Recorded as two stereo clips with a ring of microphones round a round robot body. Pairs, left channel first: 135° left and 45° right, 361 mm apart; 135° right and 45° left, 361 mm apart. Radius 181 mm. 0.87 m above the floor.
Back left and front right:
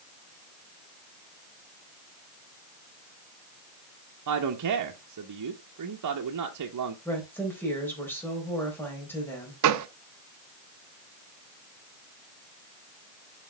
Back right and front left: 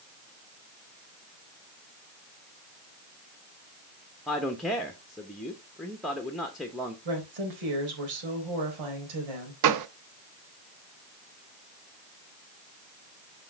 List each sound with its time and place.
4.3 s a man speaking: 45° right, 0.9 m
7.0 s a woman speaking: 50° left, 3.5 m
9.6 s a gunshot: straight ahead, 0.6 m